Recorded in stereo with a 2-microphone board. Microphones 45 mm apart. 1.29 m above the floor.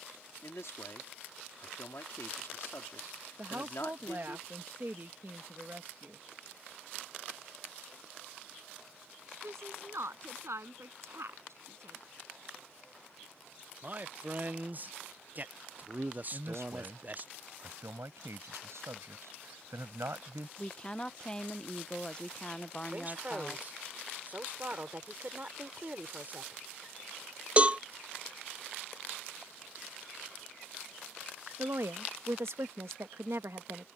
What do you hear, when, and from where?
0.4 s a man speaking: 80° left
3.4 s a woman speaking: 50° right (ahead or behind)
9.4 s a woman speaking: 80° right
13.8 s a man speaking: 40° right (ahead or behind)
16.3 s a man speaking: 85° right
20.6 s a woman speaking: 20° left (ahead or behind)
22.9 s a woman speaking: 40° right (ahead or behind)
27.6 s a cowbell: 25° right (ahead or behind)
31.6 s a woman speaking: 80° right